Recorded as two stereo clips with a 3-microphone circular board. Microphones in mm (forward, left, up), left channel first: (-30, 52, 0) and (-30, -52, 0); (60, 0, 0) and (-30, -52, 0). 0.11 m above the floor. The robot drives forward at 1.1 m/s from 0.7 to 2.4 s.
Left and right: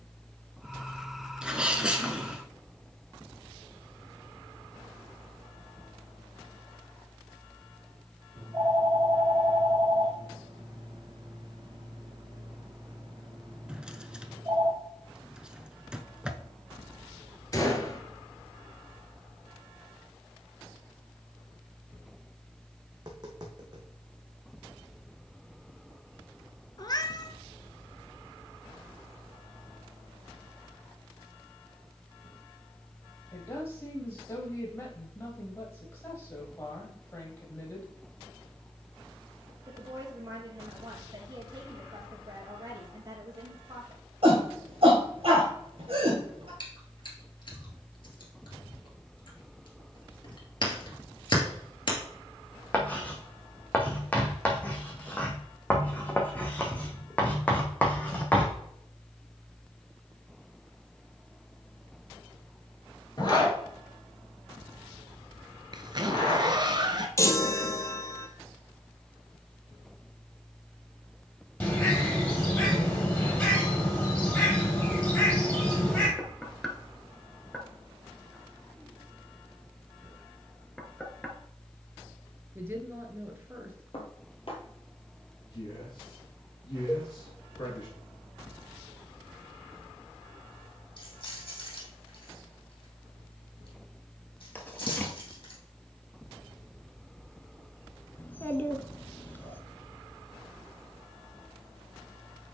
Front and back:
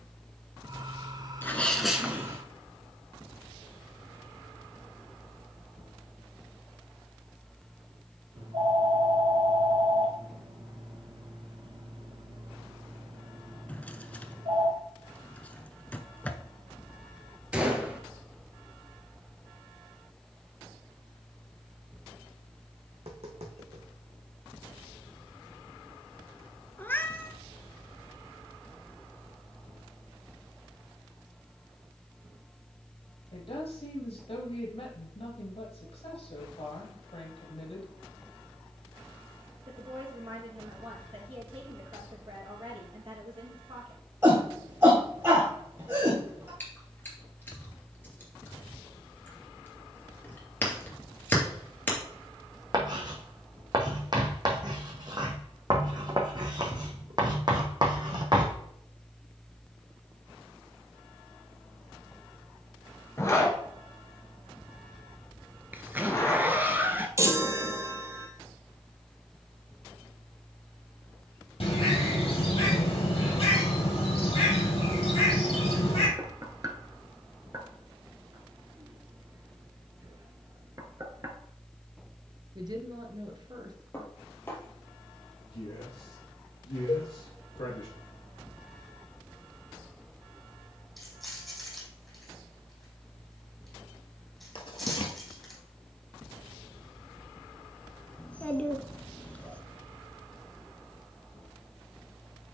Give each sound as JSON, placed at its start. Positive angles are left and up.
{"t": 1.4, "sound": "a sneeze", "azimuth_deg": -15, "distance_m": 1.2}
{"t": 8.3, "sound": "a phone ringing", "azimuth_deg": -130, "distance_m": 1.9}
{"t": 13.7, "sound": "a drawer", "azimuth_deg": -20, "distance_m": 0.6}
{"t": 17.5, "sound": "a gunshot", "azimuth_deg": 135, "distance_m": 1.4}
{"t": 22.9, "sound": "tapping", "azimuth_deg": -140, "distance_m": 1.9}
{"t": 26.8, "sound": "a cat meowing", "azimuth_deg": 90, "distance_m": 0.7}
{"t": 33.3, "sound": "a woman speaking", "azimuth_deg": 35, "distance_m": 3.5}
{"t": 39.7, "sound": "a woman speaking", "azimuth_deg": -135, "distance_m": 3.0}
{"t": 44.2, "sound": "a shout", "azimuth_deg": -90, "distance_m": 2.0}
{"t": 46.6, "sound": "chewing", "azimuth_deg": 95, "distance_m": 2.5}
{"t": 52.7, "sound": "writing", "azimuth_deg": 165, "distance_m": 1.6}
{"t": 63.2, "sound": "a zipper", "azimuth_deg": 80, "distance_m": 2.0}
{"t": 65.7, "sound": "a zipper", "azimuth_deg": -85, "distance_m": 0.9}
{"t": 67.2, "sound": "a chime", "azimuth_deg": 150, "distance_m": 0.8}
{"t": 71.6, "sound": "a bird", "azimuth_deg": 20, "distance_m": 2.5}
{"t": 76.2, "sound": "knocking", "azimuth_deg": 175, "distance_m": 1.2}
{"t": 82.5, "sound": "a woman speaking", "azimuth_deg": -145, "distance_m": 1.4}
{"t": 83.9, "sound": "dishes clattering", "azimuth_deg": 95, "distance_m": 1.9}
{"t": 85.5, "sound": "a man speaking", "azimuth_deg": 60, "distance_m": 3.5}
{"t": 86.9, "sound": "a cowbell", "azimuth_deg": 35, "distance_m": 2.5}
{"t": 91.0, "sound": "keys jangling", "azimuth_deg": 120, "distance_m": 3.5}
{"t": 94.5, "sound": "writing", "azimuth_deg": 20, "distance_m": 1.5}
{"t": 98.2, "sound": "a child speaking", "azimuth_deg": 75, "distance_m": 0.6}